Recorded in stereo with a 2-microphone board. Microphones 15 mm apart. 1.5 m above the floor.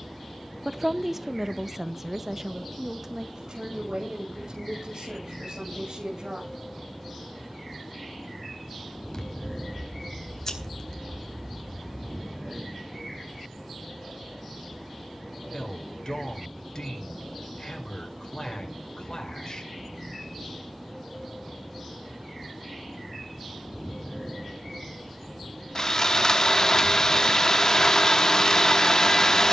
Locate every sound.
0.7 s a woman speaking: 10° right (ahead or behind), 0.9 m; by 3.2 s 15° right (ahead or behind), 2.5 m
3.4 s a woman speaking: 55° right (ahead or behind), 8.5 m
9.1 s scissors: 30° left (ahead or behind), 4 m
15.5 s a man speaking: 45° left (ahead or behind), 5.5 m
25.8 s sawing: 30° left (ahead or behind), 1.2 m